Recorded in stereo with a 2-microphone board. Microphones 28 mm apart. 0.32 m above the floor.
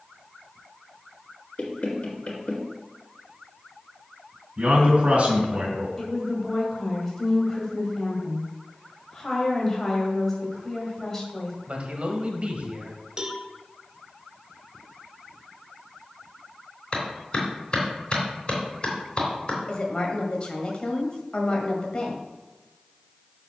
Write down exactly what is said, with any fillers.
Beyond the crossing point. It was the boy choir singing Christmas anthems. Higher and higher rose the clear, fresh voice. But he'll only be here. Is it Martin of the China Kilns or Martin of the Bay?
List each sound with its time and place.
1.6 s knocking: 45° left (ahead or behind), 2.5 m
4.6 s a man speaking: 50° right (ahead or behind), 2.5 m
6.0 s a woman speaking: 15° left (ahead or behind), 1.9 m
11.7 s a man speaking: 45° right (ahead or behind), 1.3 m
13.2 s a cowbell: 30° right (ahead or behind), 0.9 m
16.9 s a clap: 35° left (ahead or behind), 3 m
19.7 s a woman speaking: 35° left (ahead or behind), 1.6 m